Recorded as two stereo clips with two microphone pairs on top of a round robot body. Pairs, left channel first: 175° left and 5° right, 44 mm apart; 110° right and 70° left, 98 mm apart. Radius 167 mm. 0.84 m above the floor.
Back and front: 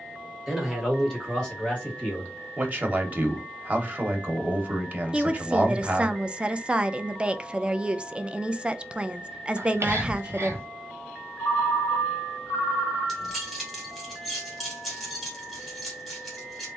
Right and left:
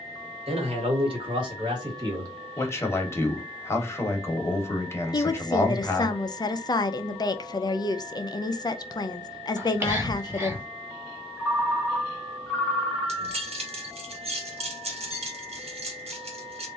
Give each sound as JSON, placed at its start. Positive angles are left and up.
{"t": 0.5, "sound": "a man speaking", "azimuth_deg": 85, "distance_m": 1.8}
{"t": 2.6, "sound": "a man speaking", "azimuth_deg": -45, "distance_m": 1.6}
{"t": 5.1, "sound": "a woman speaking", "azimuth_deg": -65, "distance_m": 0.8}
{"t": 9.6, "sound": "whispering", "azimuth_deg": 0, "distance_m": 2.0}
{"t": 11.4, "sound": "a ringtone", "azimuth_deg": 165, "distance_m": 1.4}
{"t": 13.1, "sound": "keys jangling", "azimuth_deg": 90, "distance_m": 2.0}